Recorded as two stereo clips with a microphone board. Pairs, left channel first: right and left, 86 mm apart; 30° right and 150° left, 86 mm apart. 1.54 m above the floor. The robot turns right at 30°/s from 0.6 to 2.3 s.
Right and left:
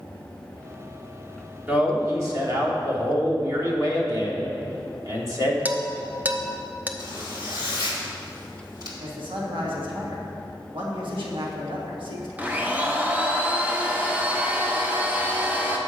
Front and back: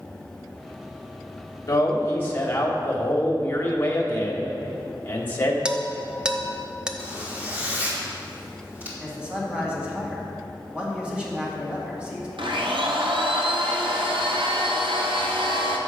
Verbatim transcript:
So he set out the whole weary way again, and said, as the sun rises higher, one musician after another sees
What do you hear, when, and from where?
1.7 s a man speaking: 20° left, 1.2 m; by 5.5 s 40° left, 1.2 m
5.7 s dishes clattering: 95° left, 0.6 m
7.0 s a zipper: 85° left, 1.7 m
9.0 s a man speaking: 75° left, 1.8 m
12.4 s a blender: 160° left, 0.8 m